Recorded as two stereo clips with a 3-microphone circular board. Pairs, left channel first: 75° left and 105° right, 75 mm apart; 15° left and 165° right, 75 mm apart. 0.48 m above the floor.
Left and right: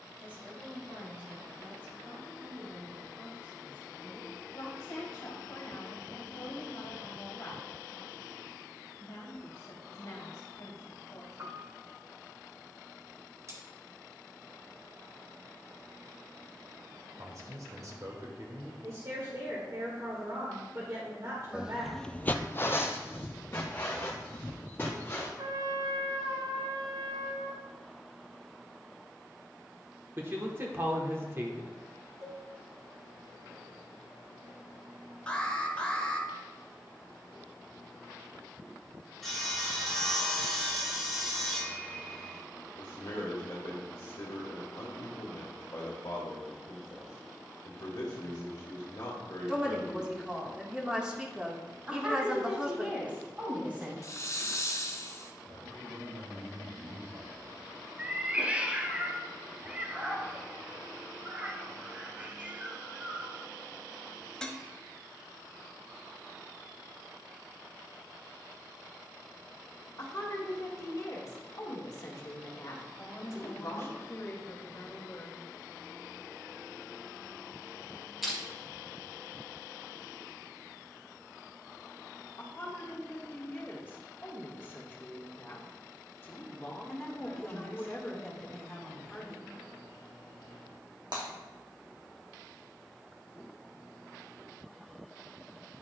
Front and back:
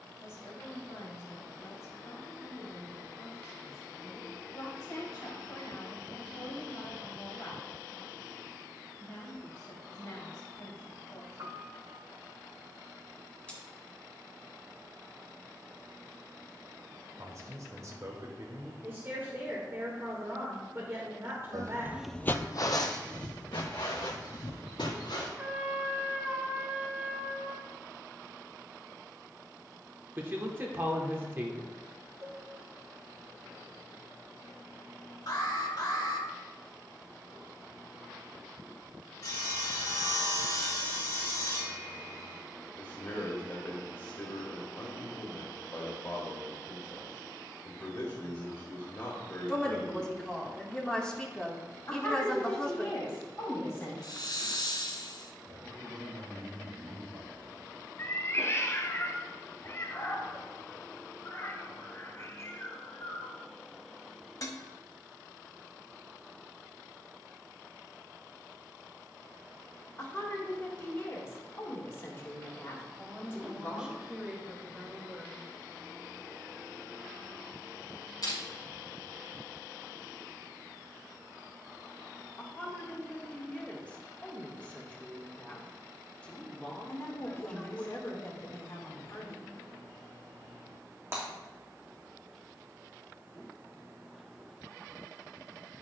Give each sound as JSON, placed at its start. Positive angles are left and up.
{"t": 0.2, "sound": "a woman speaking", "azimuth_deg": -35, "distance_m": 3.5}
{"t": 4.5, "sound": "a woman speaking", "azimuth_deg": 55, "distance_m": 1.9}
{"t": 11.4, "sound": "a piano", "azimuth_deg": -150, "distance_m": 1.0}
{"t": 13.5, "sound": "cutlery clinking", "azimuth_deg": -60, "distance_m": 1.7}
{"t": 17.2, "sound": "a man speaking", "azimuth_deg": -135, "distance_m": 1.3}
{"t": 18.8, "sound": "a woman speaking", "azimuth_deg": -120, "distance_m": 1.6}
{"t": 21.5, "sound": "footsteps", "azimuth_deg": 180, "distance_m": 0.7}
{"t": 25.4, "sound": "a trumpet", "azimuth_deg": -100, "distance_m": 0.9}
{"t": 30.2, "sound": "a man speaking", "azimuth_deg": -135, "distance_m": 1.1}
{"t": 32.2, "sound": "a cowbell", "azimuth_deg": -125, "distance_m": 2.5}
{"t": 35.3, "sound": "an alarm", "azimuth_deg": 0, "distance_m": 1.2}
{"t": 39.2, "sound": "sawing", "azimuth_deg": -15, "distance_m": 2.5}
{"t": 42.8, "sound": "a man speaking", "azimuth_deg": 60, "distance_m": 1.5}
{"t": 49.5, "sound": "a woman speaking", "azimuth_deg": -45, "distance_m": 1.2}
{"t": 51.9, "sound": "a woman speaking", "azimuth_deg": -35, "distance_m": 2.0}
{"t": 54.0, "sound": "a hiss", "azimuth_deg": 30, "distance_m": 0.7}
{"t": 55.4, "sound": "a man speaking", "azimuth_deg": -95, "distance_m": 3.5}
{"t": 58.0, "sound": "a cat meowing", "azimuth_deg": -35, "distance_m": 0.9}
{"t": 64.4, "sound": "dishes clattering", "azimuth_deg": 0, "distance_m": 0.7}
{"t": 70.0, "sound": "a woman speaking", "azimuth_deg": 60, "distance_m": 1.6}
{"t": 73.0, "sound": "a woman speaking", "azimuth_deg": 120, "distance_m": 1.3}
{"t": 78.2, "sound": "crushing", "azimuth_deg": -15, "distance_m": 3.5}
{"t": 82.4, "sound": "a woman speaking", "azimuth_deg": 70, "distance_m": 1.3}
{"t": 86.9, "sound": "a woman speaking", "azimuth_deg": 0, "distance_m": 1.5}
{"t": 91.1, "sound": "breaking glass", "azimuth_deg": -110, "distance_m": 3.0}